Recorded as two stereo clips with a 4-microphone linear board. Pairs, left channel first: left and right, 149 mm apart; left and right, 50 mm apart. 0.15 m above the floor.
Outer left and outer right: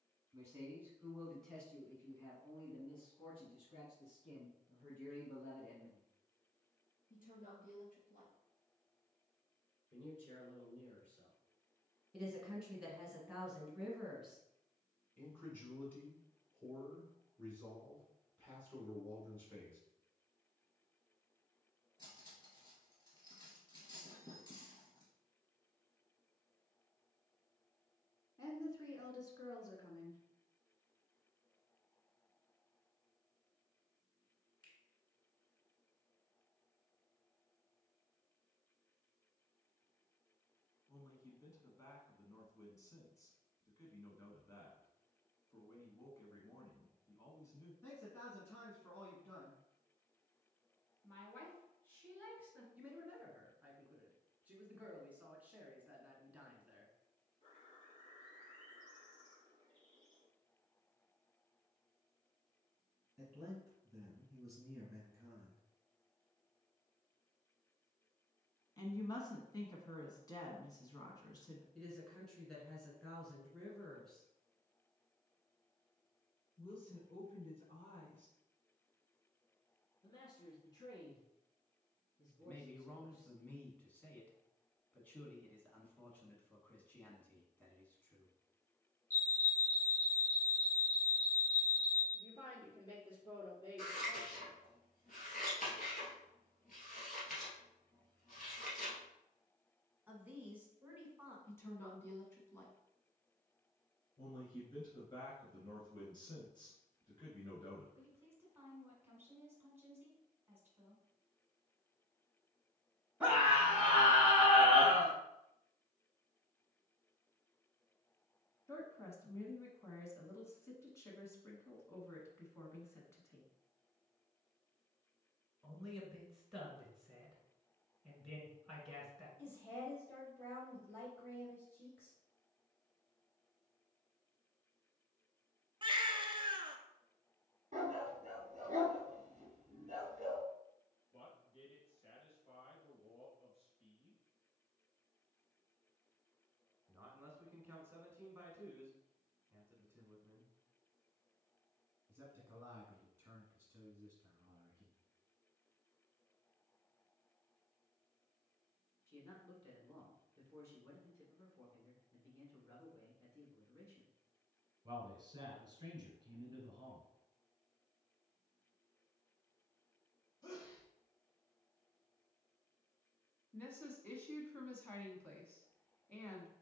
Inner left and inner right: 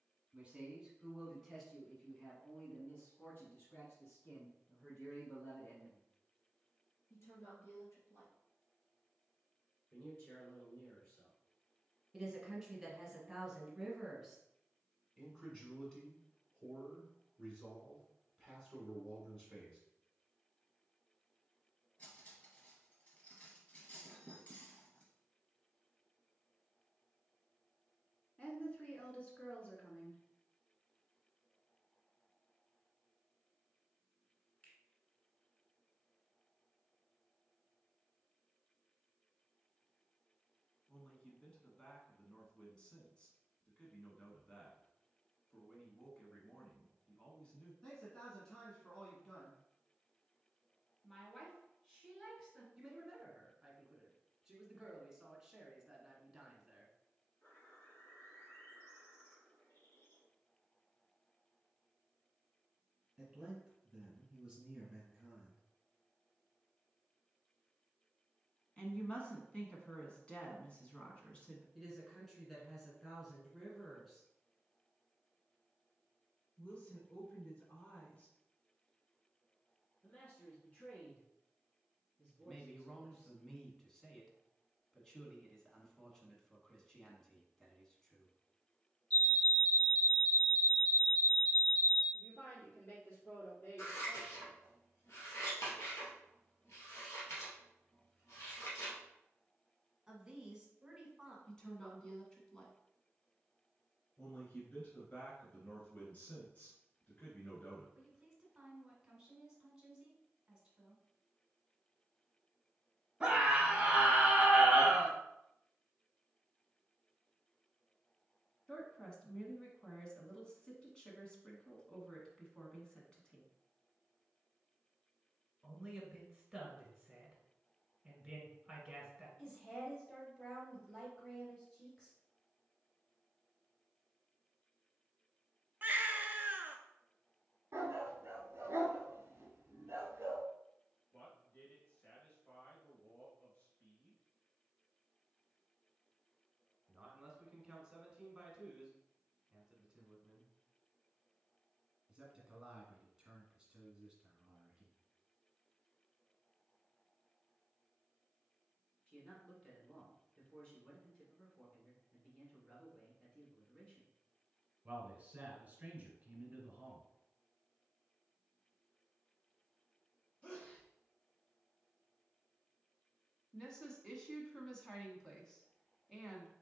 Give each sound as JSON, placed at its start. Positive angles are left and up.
{"t": 0.3, "sound": "a man speaking", "side_deg": -25, "distance_m": 1.5}
{"t": 7.1, "sound": "a woman speaking", "side_deg": 65, "distance_m": 2.5}
{"t": 9.9, "sound": "a man speaking", "side_deg": 40, "distance_m": 1.7}
{"t": 12.1, "sound": "a woman speaking", "side_deg": -5, "distance_m": 1.7}
{"t": 15.2, "sound": "a man speaking", "side_deg": 10, "distance_m": 1.8}
{"t": 22.0, "sound": "cutlery clinking", "side_deg": 35, "distance_m": 1.7}
{"t": 28.4, "sound": "a woman speaking", "side_deg": 25, "distance_m": 1.4}
{"t": 34.6, "sound": "a finger snap", "side_deg": 30, "distance_m": 1.4}
{"t": 40.9, "sound": "a man speaking", "side_deg": 20, "distance_m": 1.1}
{"t": 47.8, "sound": "a man speaking", "side_deg": 15, "distance_m": 1.7}
{"t": 51.0, "sound": "a woman speaking", "side_deg": 15, "distance_m": 2.5}
{"t": 52.8, "sound": "a man speaking", "side_deg": -10, "distance_m": 1.3}
{"t": 57.4, "sound": "a bird", "side_deg": 50, "distance_m": 2.5}
{"t": 63.2, "sound": "a man speaking", "side_deg": 0, "distance_m": 1.9}
{"t": 68.8, "sound": "a woman speaking", "side_deg": 25, "distance_m": 1.2}
{"t": 71.8, "sound": "a woman speaking", "side_deg": 5, "distance_m": 1.8}
{"t": 76.6, "sound": "a woman speaking", "side_deg": 40, "distance_m": 1.9}
{"t": 80.0, "sound": "a man speaking", "side_deg": 25, "distance_m": 1.5}
{"t": 82.4, "sound": "a man speaking", "side_deg": 10, "distance_m": 1.0}
{"t": 89.1, "sound": "a fire alarm", "side_deg": 15, "distance_m": 2.5}
{"t": 92.1, "sound": "a woman speaking", "side_deg": 40, "distance_m": 2.5}
{"t": 93.8, "sound": "scissors", "side_deg": 60, "distance_m": 2.0}
{"t": 100.1, "sound": "a woman speaking", "side_deg": -10, "distance_m": 1.2}
{"t": 101.5, "sound": "a woman speaking", "side_deg": 15, "distance_m": 1.2}
{"t": 104.2, "sound": "a man speaking", "side_deg": 30, "distance_m": 1.7}
{"t": 107.9, "sound": "a woman speaking", "side_deg": -15, "distance_m": 1.6}
{"t": 113.2, "sound": "a scream", "side_deg": -10, "distance_m": 1.3}
{"t": 118.7, "sound": "a woman speaking", "side_deg": 20, "distance_m": 1.2}
{"t": 125.6, "sound": "a man speaking", "side_deg": 0, "distance_m": 1.4}
{"t": 129.4, "sound": "a woman speaking", "side_deg": 15, "distance_m": 2.5}
{"t": 135.8, "sound": "a baby crying", "side_deg": -35, "distance_m": 0.5}
{"t": 137.7, "sound": "a dog barking", "side_deg": -55, "distance_m": 1.0}
{"t": 141.1, "sound": "a man speaking", "side_deg": 40, "distance_m": 2.5}
{"t": 146.9, "sound": "a man speaking", "side_deg": -15, "distance_m": 1.2}
{"t": 152.1, "sound": "a man speaking", "side_deg": -15, "distance_m": 1.6}
{"t": 159.1, "sound": "a man speaking", "side_deg": 20, "distance_m": 1.6}
{"t": 164.8, "sound": "a man speaking", "side_deg": -30, "distance_m": 1.3}
{"t": 170.4, "sound": "a sneeze", "side_deg": 25, "distance_m": 1.5}
{"t": 173.5, "sound": "a woman speaking", "side_deg": 10, "distance_m": 1.0}